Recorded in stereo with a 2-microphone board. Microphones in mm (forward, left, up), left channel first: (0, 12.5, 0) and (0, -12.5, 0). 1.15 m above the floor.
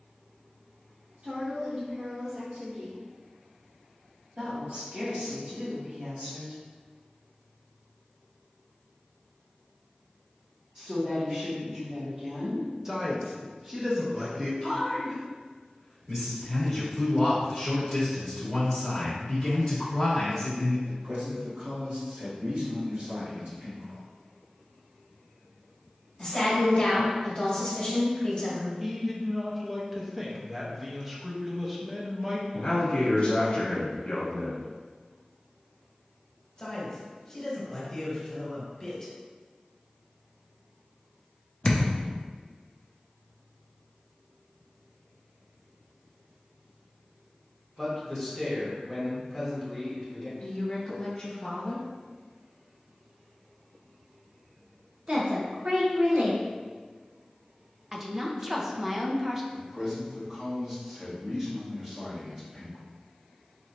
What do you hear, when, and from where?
1.2 s a woman speaking: 50° right (ahead or behind), 1.5 m
4.4 s a woman speaking: 65° right (ahead or behind), 1.9 m
10.8 s a woman speaking: 25° right (ahead or behind), 1.2 m
12.8 s a man speaking: 20° right (ahead or behind), 0.6 m
14.6 s a man speaking: centre (ahead or behind), 1.0 m
20.9 s a man speaking: 65° right (ahead or behind), 1.7 m
26.2 s a woman speaking: 35° left (ahead or behind), 1.6 m
28.8 s a man speaking: 10° right (ahead or behind), 0.7 m
32.5 s a man speaking: 50° left (ahead or behind), 1.4 m
36.6 s a man speaking: 25° left (ahead or behind), 1.2 m
41.6 s a thud: 40° left (ahead or behind), 0.5 m
47.8 s a man speaking: 5° left (ahead or behind), 1.4 m
50.4 s a woman speaking: 55° left (ahead or behind), 1.2 m
55.1 s a woman speaking: 55° right (ahead or behind), 1.0 m
57.9 s a woman speaking: 20° right (ahead or behind), 0.5 m
59.5 s a man speaking: 15° right (ahead or behind), 1.4 m